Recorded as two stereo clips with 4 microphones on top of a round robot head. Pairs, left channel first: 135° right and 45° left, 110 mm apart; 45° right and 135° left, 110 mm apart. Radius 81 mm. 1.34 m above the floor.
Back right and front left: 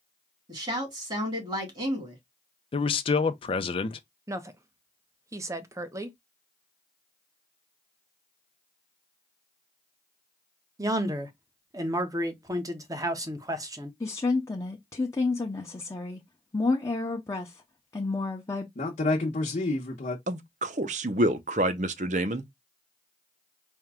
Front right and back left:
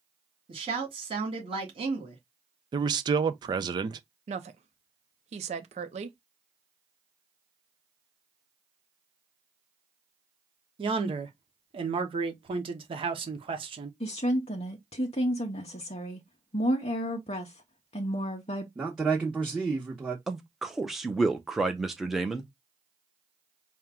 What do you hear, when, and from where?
0.5 s a woman speaking: 95° left, 2.5 m
2.7 s a man speaking: 175° right, 0.6 m
4.3 s a woman speaking: 110° left, 0.7 m
10.8 s a man speaking: 100° left, 1.1 m
14.0 s a woman speaking: 70° right, 0.6 m
18.8 s a man speaking: 140° right, 0.9 m
20.3 s a man speaking: 45° left, 0.6 m